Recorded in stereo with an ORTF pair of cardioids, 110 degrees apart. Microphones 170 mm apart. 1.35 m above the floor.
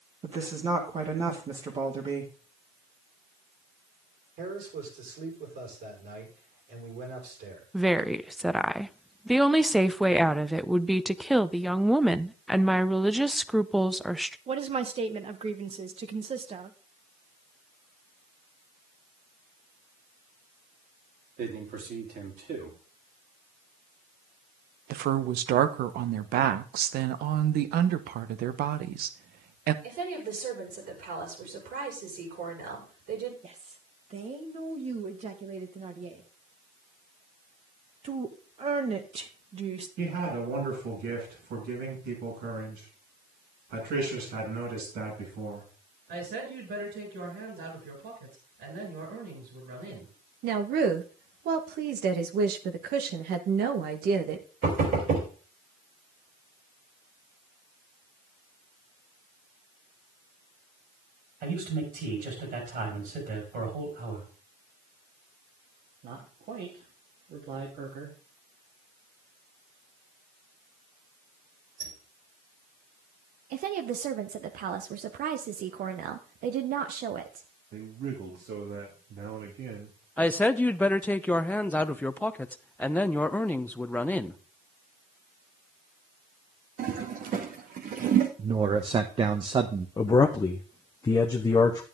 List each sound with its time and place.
0.2 s a woman speaking: 40° right, 2 m
4.4 s a man speaking: 65° right, 5 m
7.7 s a woman speaking: straight ahead, 0.6 m
14.5 s a woman speaking: 35° right, 1.3 m
21.4 s a man speaking: 55° right, 3.5 m
24.9 s a woman speaking: 65° right, 1.0 m
29.8 s a woman speaking: 65° right, 5 m
33.4 s a woman speaking: 40° right, 2 m
38.0 s a woman speaking: 35° right, 1.6 m
40.0 s a man speaking: 70° right, 6.5 m
46.1 s a woman speaking: 70° right, 7 m
50.4 s a woman speaking: 70° right, 1.4 m
54.6 s knocking: 55° right, 4 m
61.4 s a man speaking: 65° right, 5.5 m
66.0 s a man speaking: 65° right, 3 m
71.8 s a squeak: 70° right, 4.5 m
73.5 s a woman speaking: 60° right, 0.8 m
77.7 s a man speaking: 65° right, 2.5 m
80.2 s a woman speaking: 10° left, 0.6 m
86.8 s a toilet flushing: 55° right, 1.6 m
88.4 s a man speaking: 30° right, 0.8 m
90.0 s a man speaking: 25° left, 0.9 m